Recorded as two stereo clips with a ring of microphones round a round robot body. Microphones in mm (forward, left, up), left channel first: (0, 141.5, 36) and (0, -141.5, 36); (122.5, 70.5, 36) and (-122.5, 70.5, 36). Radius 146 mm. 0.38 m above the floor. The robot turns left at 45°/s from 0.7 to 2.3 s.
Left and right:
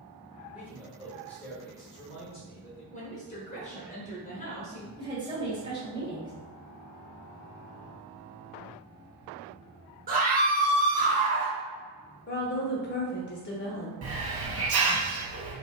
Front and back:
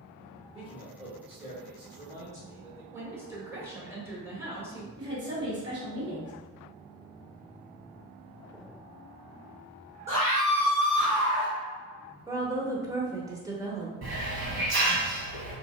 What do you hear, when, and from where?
0.6 s a man speaking: 165° right, 1.0 m; by 2.8 s 120° left, 1.0 m
2.9 s a woman speaking: 110° left, 1.3 m
5.0 s a woman speaking: 160° right, 2.0 m
10.1 s a scream: 115° right, 1.6 m
12.3 s a woman speaking: 110° left, 1.0 m
14.0 s a hiss: 130° right, 1.1 m